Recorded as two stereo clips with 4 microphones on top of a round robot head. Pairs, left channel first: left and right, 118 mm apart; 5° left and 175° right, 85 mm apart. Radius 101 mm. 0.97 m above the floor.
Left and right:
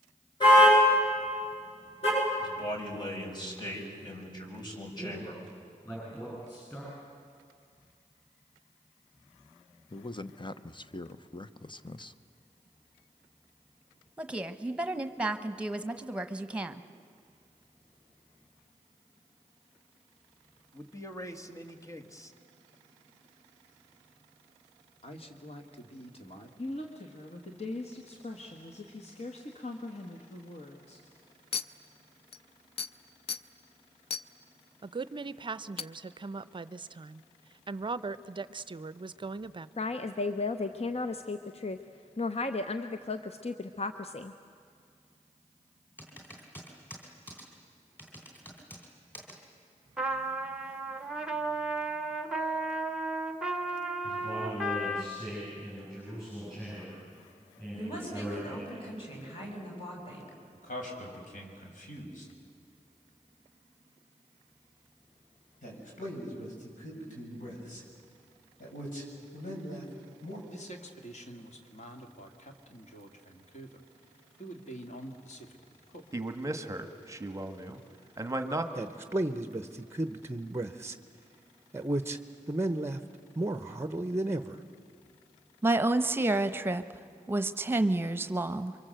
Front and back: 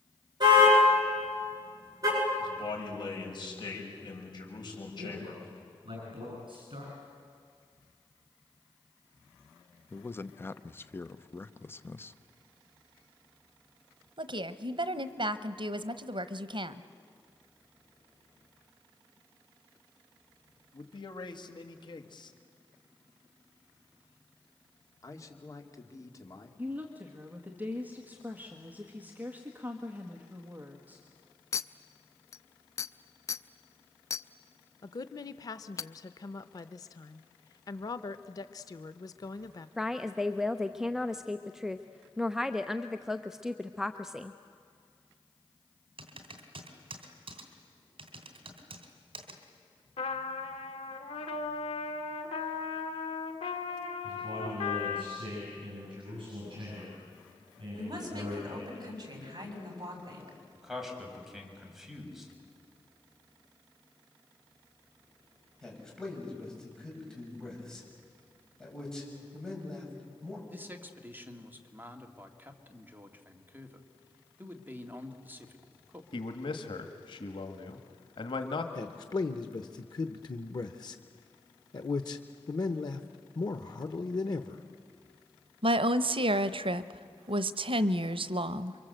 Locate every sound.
0.4 s a car horn: 145° left, 9.5 m; by 2.2 s 135° left, 9 m
2.4 s a man speaking: 35° left, 6 m
5.0 s a man speaking: 160° left, 9 m
9.9 s a man speaking: 60° left, 0.9 m
14.2 s a woman speaking: 170° right, 1.0 m
20.7 s a man speaking: 30° left, 2 m
25.0 s a man speaking: 55° left, 2.5 m
26.6 s a woman speaking: 115° left, 1.8 m
31.5 s a clink: 55° left, 0.5 m
34.8 s a woman speaking: 45° right, 0.6 m
39.8 s a woman speaking: 100° left, 0.8 m
46.0 s typing on a keyboard: 165° left, 3 m
50.0 s a trumpet: 10° right, 1.5 m
54.0 s a man speaking: 155° left, 9 m
57.8 s a woman speaking: 140° left, 6.5 m
60.5 s a man speaking: 95° left, 5.5 m
65.6 s a man speaking: 85° left, 7.5 m
70.5 s a man speaking: 115° left, 2 m
76.1 s a man speaking: 25° right, 1.6 m
78.8 s a man speaking: 25° right, 1.0 m
85.6 s a woman speaking: 165° right, 0.8 m